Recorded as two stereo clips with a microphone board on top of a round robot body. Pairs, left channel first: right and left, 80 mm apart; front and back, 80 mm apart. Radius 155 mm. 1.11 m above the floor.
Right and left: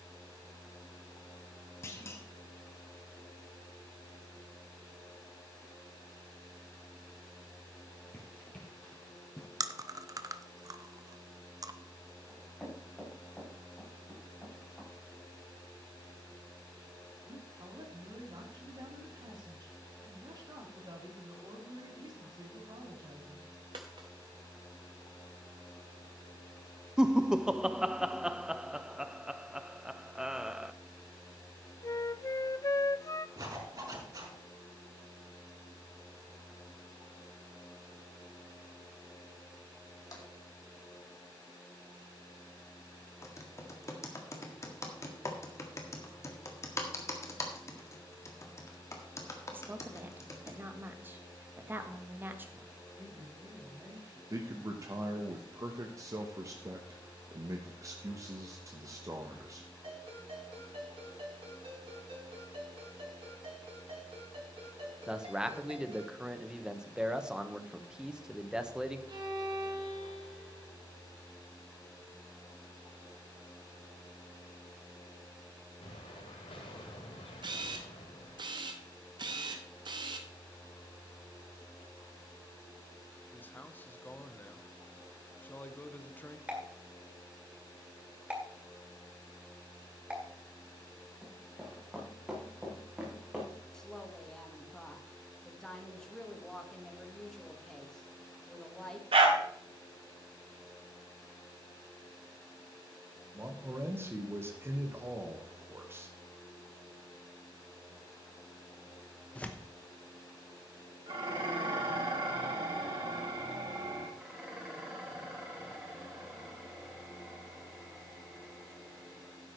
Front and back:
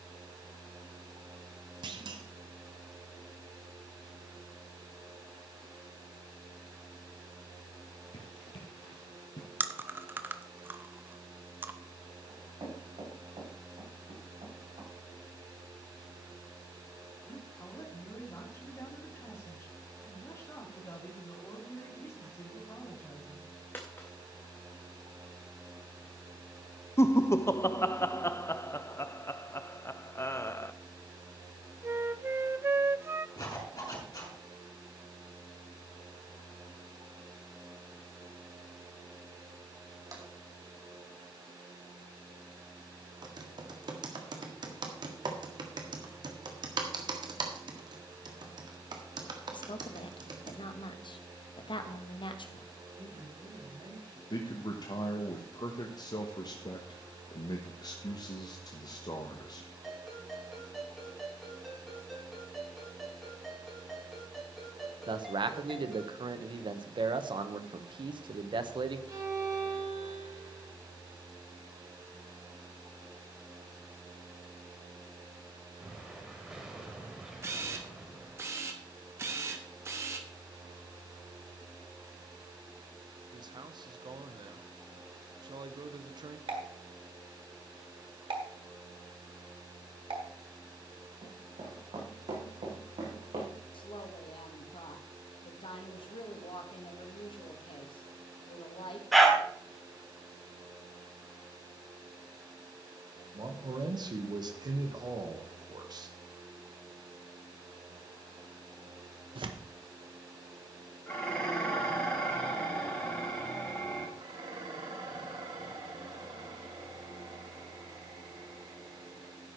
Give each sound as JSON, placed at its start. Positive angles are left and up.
{"t": 1.8, "sound": "a clunk", "azimuth_deg": -150, "distance_m": 0.9}
{"t": 8.1, "sound": "running footsteps", "azimuth_deg": -25, "distance_m": 1.8}
{"t": 9.6, "sound": "chewing", "azimuth_deg": 120, "distance_m": 1.1}
{"t": 12.3, "sound": "knocking", "azimuth_deg": -175, "distance_m": 7.0}
{"t": 17.2, "sound": "a woman speaking", "azimuth_deg": 55, "distance_m": 4.0}
{"t": 23.7, "sound": "a dropped coin", "azimuth_deg": 65, "distance_m": 0.6}
{"t": 27.0, "sound": "laughter", "azimuth_deg": 15, "distance_m": 0.6}
{"t": 31.8, "sound": "a flute", "azimuth_deg": -125, "distance_m": 0.5}
{"t": 33.4, "sound": "a zipper", "azimuth_deg": 45, "distance_m": 5.0}
{"t": 40.1, "sound": "tapping", "azimuth_deg": -135, "distance_m": 3.0}
{"t": 43.2, "sound": "typing on a keyboard", "azimuth_deg": -145, "distance_m": 1.7}
{"t": 49.5, "sound": "a woman speaking", "azimuth_deg": 25, "distance_m": 1.4}
{"t": 53.0, "sound": "a man speaking", "azimuth_deg": 150, "distance_m": 6.5}
{"t": 54.3, "sound": "a man speaking", "azimuth_deg": 40, "distance_m": 1.1}
{"t": 59.8, "sound": "a ringtone", "azimuth_deg": 90, "distance_m": 4.5}
{"t": 65.1, "sound": "a man speaking", "azimuth_deg": 170, "distance_m": 1.3}
{"t": 69.1, "sound": "a violin", "azimuth_deg": 125, "distance_m": 1.6}
{"t": 75.8, "sound": "an explosion", "azimuth_deg": -100, "distance_m": 1.2}
{"t": 77.4, "sound": "a camera shutter", "azimuth_deg": 120, "distance_m": 1.0}
{"t": 83.3, "sound": "a man speaking", "azimuth_deg": -155, "distance_m": 1.0}
{"t": 86.5, "sound": "a pop", "azimuth_deg": 165, "distance_m": 1.8}
{"t": 91.2, "sound": "running footsteps", "azimuth_deg": 175, "distance_m": 5.5}
{"t": 93.7, "sound": "a woman speaking", "azimuth_deg": -5, "distance_m": 1.6}
{"t": 99.1, "sound": "a dog barking", "azimuth_deg": 90, "distance_m": 1.6}
{"t": 103.3, "sound": "a man speaking", "azimuth_deg": 150, "distance_m": 1.5}
{"t": 109.3, "sound": "tearing paper", "azimuth_deg": -165, "distance_m": 1.0}
{"t": 111.1, "sound": "dishes clattering", "azimuth_deg": 75, "distance_m": 4.5}
{"t": 114.2, "sound": "dishes clattering", "azimuth_deg": 165, "distance_m": 3.0}